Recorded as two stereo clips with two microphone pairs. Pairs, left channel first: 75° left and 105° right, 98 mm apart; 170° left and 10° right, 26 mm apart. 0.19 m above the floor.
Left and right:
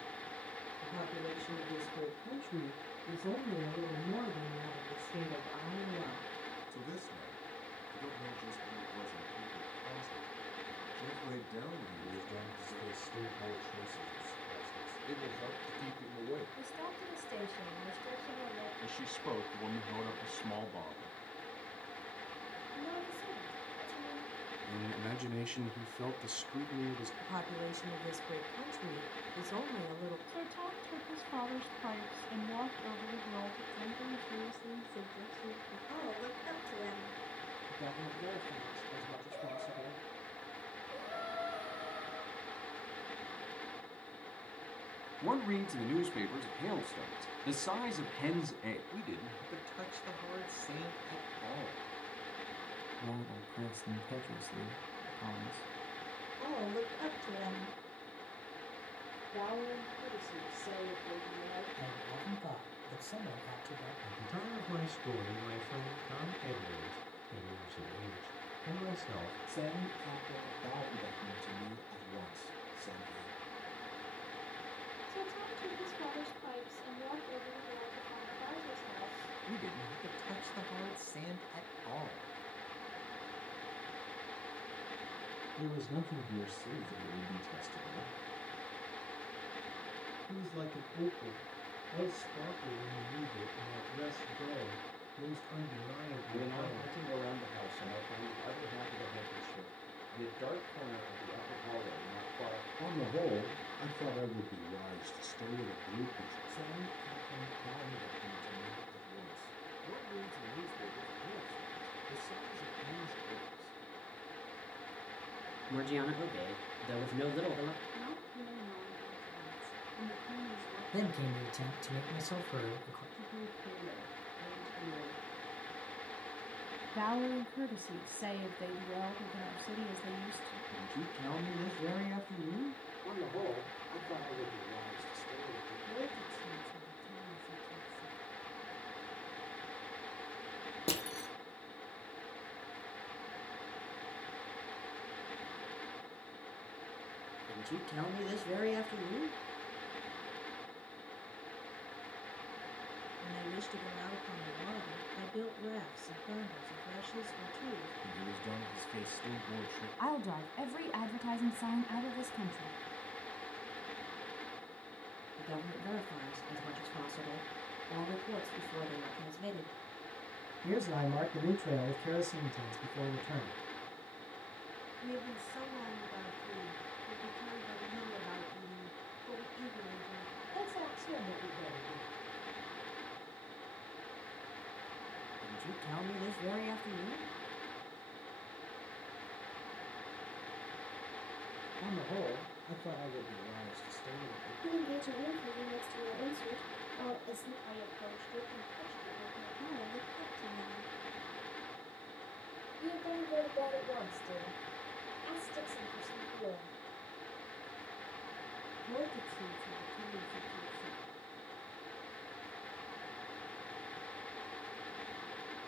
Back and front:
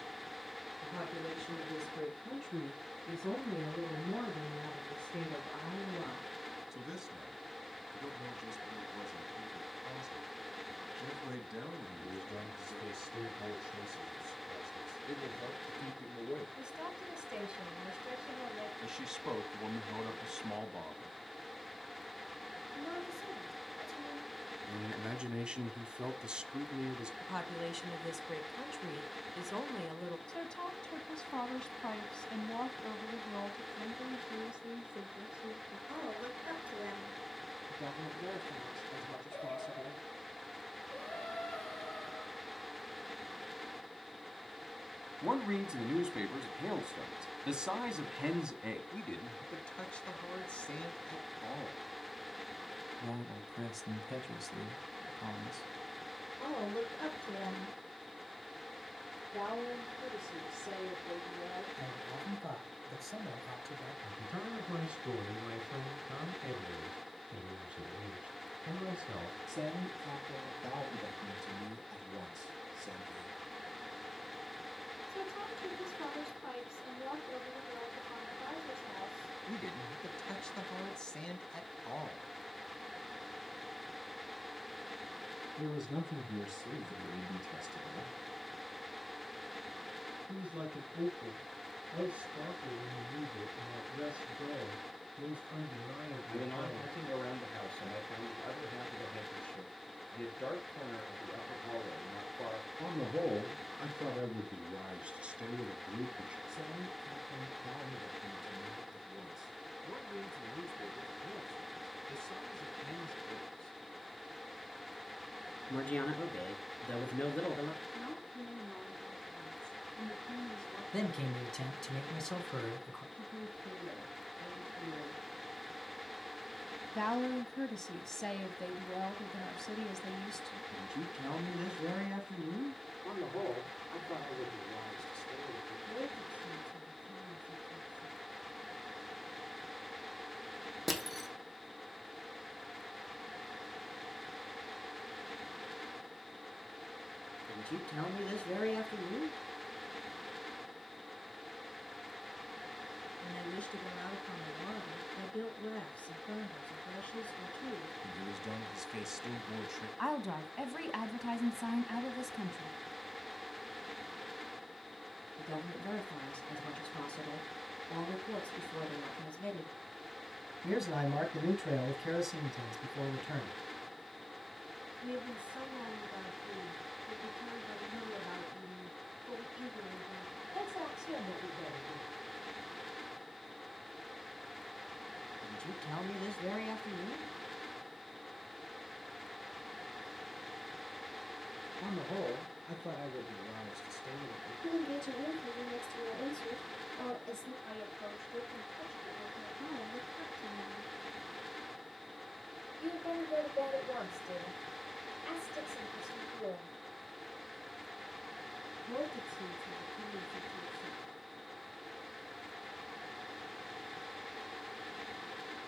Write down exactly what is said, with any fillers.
population of this great country is only a little more than that of the state of Iowa. So this way, I don't know just what it was in people possible. Halfway down here is done because they still more traces of asbestos. It will help to keep them away. We stopped at a station and was drinking a liquor. As she spoke, the woman held up a small bottle. No, he said it. In imagination, he felt the scrutiny of his... The population of this great country is only a little... Sir Tom took his father's pipes and walked over the hill to Clinton furiously suggested... Oh, look up to them. Government verifies as much as possible. One reads in the newspapers of hailstones the size of hen's egg. We didn't have to touch the hard sand at all. Rolled by Chris impetuously upon us. Oh, look up to them. Valor and courtesy, say if they do right. I've often thought that someone ought to that. At the time of my story, my friend Tom Edwards, ten years of age, and myself, Sam Captain bowed to me at once, said he. So Tom took his father's pipes and walked over the hill to find Pfeiffer's house. We didn't have to touch the hard sand at all. There was nothing here so very detestable. He was like an opal, all sparkling when you use it, and that rest dull, most undeniable. We were now hunting around the house, and I found the other half of the handkerchief in a dark corner of the upper hallway, not far. On the whole, I thought I would be wise to stay with a group which Sam Captain valued at me to me at once. What reads in the newspaper is the size of men's eggs. Morgiana obeyed, though with no little reluctance. Not really knowing how to dance, and the queen was walking. Then came the attempt to make myself heard across the field. Valor and courtesy say if they dwell within our city as they used to. Didn't you tell me this very afternoon? On the whole, I thought I would be wise to stay with you. Did you tell me this very afternoon? When I wished to go out upon the water, I built rafts and bundles of brushes and tools. And he was done with his face still more trick. I'll drive every advertising sign out of this country. The government verifies as much as possible all reports before they're transmitted. Mears and I marked the new trail with kerosene tins before returning. We have been so long without food. We returned by the middle of our evening, but we eagerly went. That's not said what we better do. Didn't you tell me this very afternoon? On the whole, I thought I would be wise to stay with you. You can go to work for the next to your answers, or as I approached it and touched it with my hand, look up to me. You had better go to bed at once, dear. Ask Dixon for some fuel. Multitudes of opinions and concepts.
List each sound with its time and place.
0.8 s a woman speaking: 70° left, 3.5 m; by 6.3 s 160° left, 2.5 m
6.7 s a man speaking: 50° left, 1.7 m
11.9 s a man speaking: 95° left, 5.5 m
15.1 s a man speaking: 160° left, 2.5 m
16.6 s a woman speaking: 50° right, 1.3 m
18.8 s a man speaking: 15° left, 1.1 m
22.8 s a woman speaking: 80° left, 2.5 m
24.7 s a man speaking: 30° right, 1.1 m
27.2 s a woman speaking: 95° right, 1.2 m
30.3 s a woman speaking: 165° right, 1.1 m
33.7 s a woman speaking: 40° left, 3 m
35.9 s a woman speaking: 10° left, 3 m
37.7 s a woman speaking: 85° left, 5.5 m
39.3 s singing: 170° left, 2.5 m
45.2 s a man speaking: straight ahead, 1.4 m
48.9 s a man speaking: 175° right, 1.7 m
53.0 s a man speaking: 80° left, 1.1 m
56.4 s a woman speaking: 160° right, 2.5 m
59.3 s a woman speaking: 80° left, 5.5 m
61.8 s a man speaking: 85° left, 3 m
64.0 s a man speaking: 15° right, 1.8 m
69.5 s a man speaking: 80° left, 5.5 m
75.1 s a woman speaking: 70° left, 6 m
79.5 s a man speaking: 135° left, 1.3 m
85.6 s a man speaking: 80° left, 5 m
90.3 s a man speaking: 10° right, 2.0 m
96.3 s a man speaking: 135° left, 3 m
102.8 s a man speaking: 35° left, 2.5 m
106.5 s a man speaking: 70° left, 3.5 m
109.8 s a man speaking: 115° left, 2.5 m
115.7 s a man speaking: 170° left, 2.5 m
117.9 s a woman speaking: 155° right, 1.5 m
120.9 s a man speaking: 105° left, 1.9 m
123.1 s a woman speaking: 175° left, 3 m
127.0 s a woman speaking: 140° right, 1.0 m
130.7 s a man speaking: 10° left, 1.1 m
133.0 s a man speaking: 130° left, 5.5 m
135.9 s a woman speaking: 15° right, 1.8 m
140.9 s crushing: 80° left, 1.7 m
147.5 s a man speaking: 170° left, 2.5 m
153.2 s a woman speaking: 160° left, 2 m
158.0 s a man speaking: 40° left, 1.0 m
160.0 s a woman speaking: 75° left, 1.3 m
165.4 s a woman speaking: 150° left, 2.5 m
170.6 s a man speaking: 75° right, 1.6 m
175.0 s a woman speaking: 25° right, 1.8 m
180.5 s a woman speaking: 65° left, 5 m
185.4 s a man speaking: 140° left, 1.4 m
191.8 s a man speaking: 75° left, 4.5 m
194.6 s a woman speaking: 100° left, 4 m
197.6 s a woman speaking: 85° left, 4.5 m
199.6 s a woman speaking: 45° left, 3.5 m
202.8 s a woman speaking: 70° left, 5.5 m
208.9 s a woman speaking: 65° left, 2.5 m